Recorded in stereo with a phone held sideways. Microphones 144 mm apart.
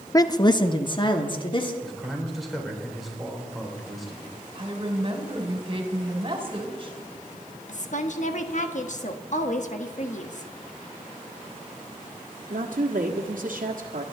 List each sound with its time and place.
0.1 s a woman speaking: 25° left (ahead or behind), 0.6 m; by 1.7 s 35° left (ahead or behind), 1.9 m
1.8 s a man speaking: centre (ahead or behind), 3.5 m
4.5 s a woman speaking: 40° right (ahead or behind), 3 m
7.7 s a woman speaking: 60° left (ahead or behind), 1.3 m
12.5 s a woman speaking: 75° right (ahead or behind), 1.6 m